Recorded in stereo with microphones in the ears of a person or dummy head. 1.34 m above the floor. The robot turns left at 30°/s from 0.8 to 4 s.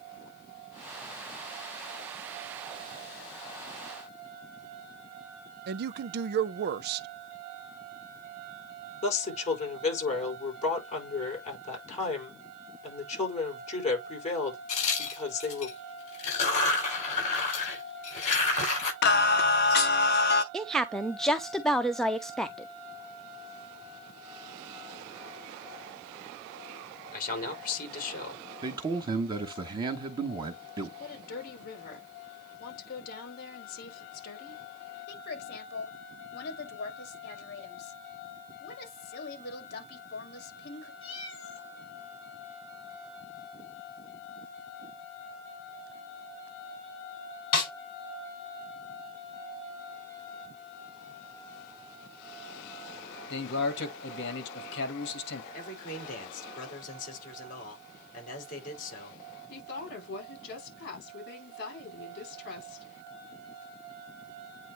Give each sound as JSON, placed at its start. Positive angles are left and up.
{"t": 5.7, "sound": "a woman speaking", "side_deg": -65, "distance_m": 0.6}
{"t": 9.0, "sound": "a woman speaking", "side_deg": 40, "distance_m": 4.5}
{"t": 14.7, "sound": "a crack", "side_deg": 40, "distance_m": 5.5}
{"t": 19.0, "sound": "singing", "side_deg": 50, "distance_m": 0.6}
{"t": 20.5, "sound": "a woman speaking", "side_deg": 5, "distance_m": 0.7}
{"t": 27.1, "sound": "a man speaking", "side_deg": 50, "distance_m": 3.5}
{"t": 28.6, "sound": "a man speaking", "side_deg": -30, "distance_m": 1.1}
{"t": 31.0, "sound": "a woman speaking", "side_deg": 50, "distance_m": 2.5}
{"t": 35.1, "sound": "a woman speaking", "side_deg": 55, "distance_m": 3.0}
{"t": 41.0, "sound": "a cat meowing", "side_deg": 30, "distance_m": 5.0}
{"t": 47.5, "sound": "a snare drum", "side_deg": 50, "distance_m": 7.5}
{"t": 53.3, "sound": "a man speaking", "side_deg": 65, "distance_m": 2.5}
{"t": 55.5, "sound": "a man speaking", "side_deg": 45, "distance_m": 5.5}
{"t": 59.5, "sound": "a woman speaking", "side_deg": 55, "distance_m": 4.0}